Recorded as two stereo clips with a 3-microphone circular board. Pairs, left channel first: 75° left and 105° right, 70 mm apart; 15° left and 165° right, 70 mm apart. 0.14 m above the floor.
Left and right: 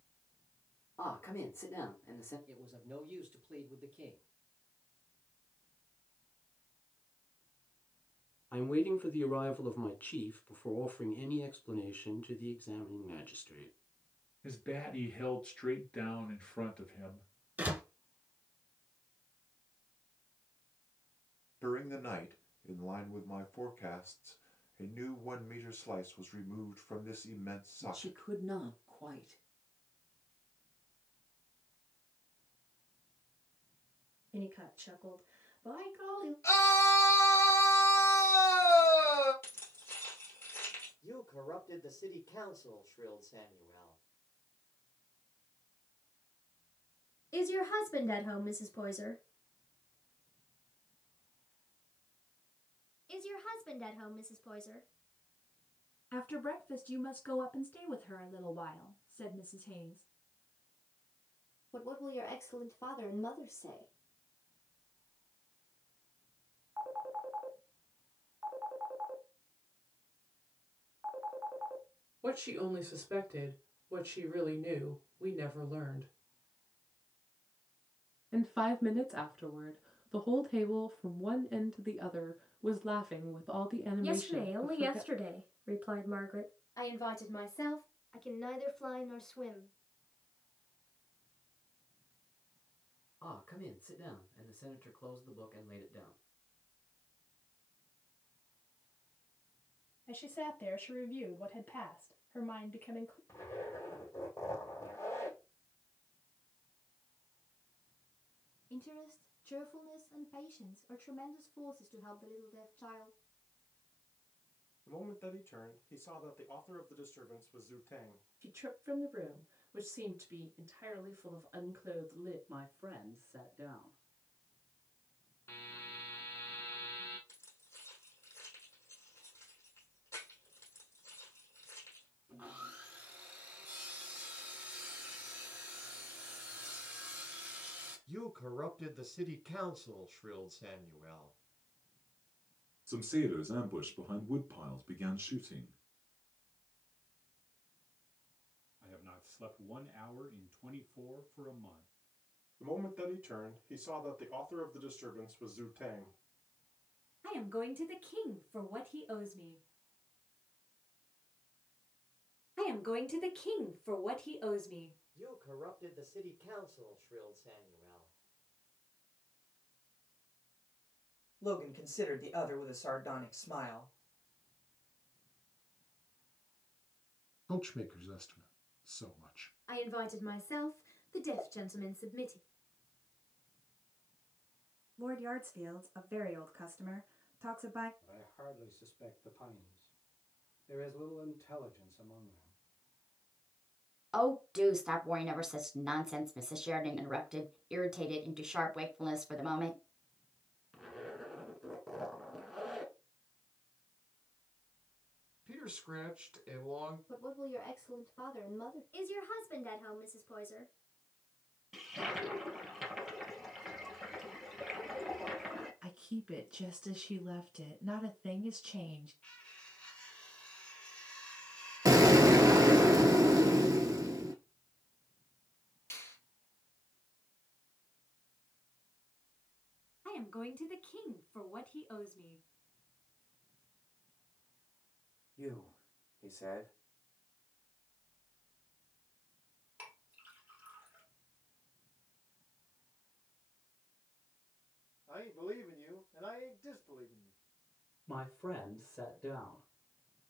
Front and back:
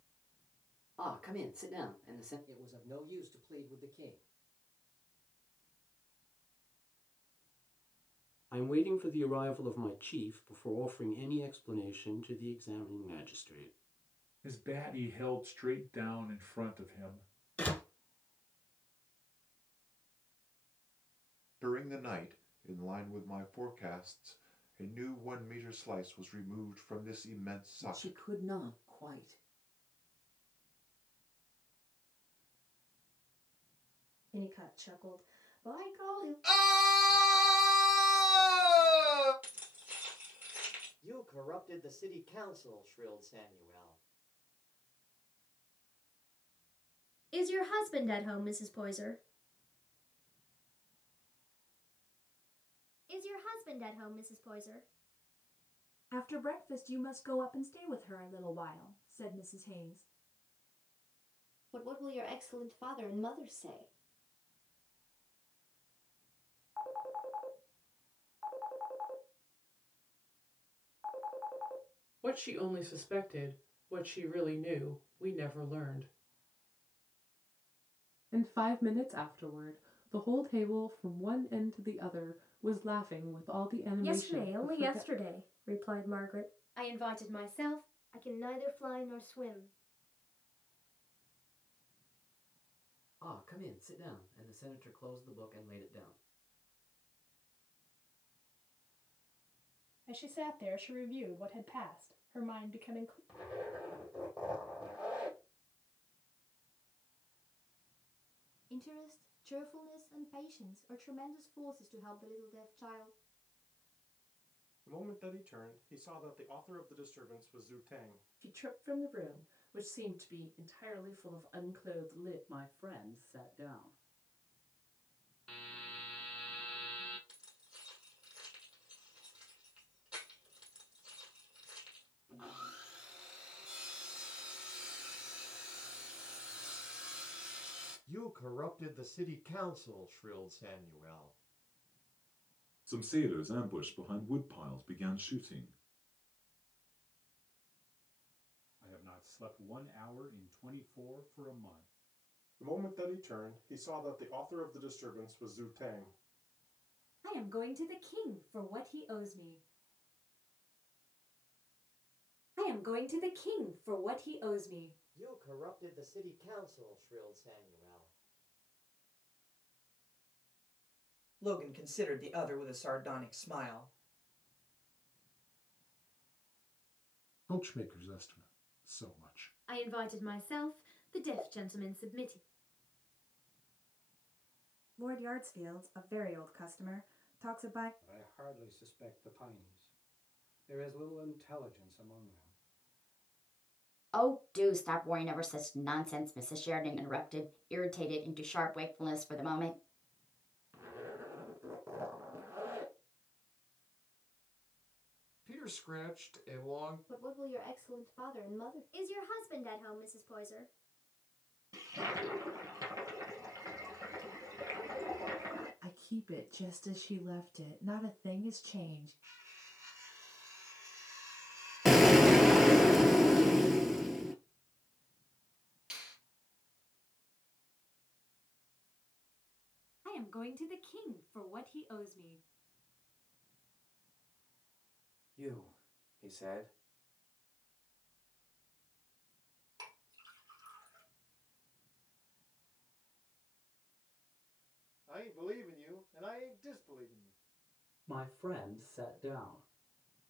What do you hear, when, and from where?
1.0 s a man speaking: 120° left, 3 m
2.5 s a man speaking: 170° right, 2.5 m
8.5 s a woman speaking: 35° left, 1.1 m
14.4 s a man speaking: 145° left, 2.5 m
17.6 s a door slam: 50° right, 1.2 m
21.6 s a man speaking: 125° left, 2 m
27.8 s a woman speaking: 175° left, 2.5 m
34.3 s a woman speaking: 150° right, 2.5 m
36.4 s a scream: 110° left, 3 m
39.4 s keys jangling: 130° left, 3 m
41.0 s a man speaking: 95° left, 3 m
47.3 s a woman speaking: 100° left, 1.7 m
53.1 s a woman speaking: 145° left, 1.2 m
56.1 s a woman speaking: 30° left, 1.7 m
61.7 s a woman speaking: 115° left, 3 m
66.8 s a phone ringing: 90° right, 0.9 m
72.2 s a woman speaking: 105° right, 1.9 m
78.3 s a woman speaking: 175° left, 2 m
84.0 s a woman speaking: 150° right, 1.3 m
86.8 s a woman speaking: 95° left, 2.5 m
88.1 s a woman speaking: straight ahead, 1.1 m
93.2 s a man speaking: 55° left, 1.8 m
100.1 s a woman speaking: 135° left, 3 m
103.3 s a zipper: 120° left, 3.5 m
108.7 s a woman speaking: 100° left, 1.2 m
114.9 s a man speaking: 125° left, 2 m
118.4 s a woman speaking: 130° right, 2 m
122.5 s a man speaking: 125° right, 1.7 m
125.5 s a buzzer: 90° left, 1.4 m
127.3 s keys jangling: 120° left, 3 m
132.3 s sawing: 105° right, 1.3 m
138.1 s a man speaking: 30° right, 1.2 m
142.9 s a man speaking: 115° right, 1.6 m
148.8 s a man speaking: 155° right, 3 m
152.6 s a man speaking: 165° right, 2.5 m
157.2 s a woman speaking: 165° right, 2.5 m
162.6 s a woman speaking: 155° left, 2.5 m
165.2 s a man speaking: 160° right, 2.5 m
171.4 s a man speaking: 110° left, 3 m
177.5 s a man speaking: straight ahead, 1.4 m
179.7 s a woman speaking: 75° left, 1.6 m
181.4 s a pop: 125° left, 3 m
185.0 s a woman speaking: 135° right, 1.4 m
188.0 s a man speaking: 100° left, 3 m
194.1 s a woman speaking: 45° right, 1.1 m
200.7 s a zipper: 170° left, 1.5 m
205.5 s a man speaking: 75° right, 1.6 m
207.1 s a woman speaking: 60° left, 1.8 m
208.9 s a woman speaking: 40° left, 1.4 m
211.7 s a toilet flushing: 170° left, 2.5 m
215.8 s a woman speaking: 175° right, 2.0 m
219.2 s cutlery clinking: 145° left, 2 m
221.8 s an explosion: 75° right, 0.8 m
225.9 s a finger snap: 120° left, 3 m
230.1 s a woman speaking: 45° left, 1.1 m
235.4 s a man speaking: 125° left, 3 m
239.8 s a clink: 165° right, 2.5 m
245.1 s a man speaking: 115° left, 3 m
248.1 s a man speaking: 150° left, 3 m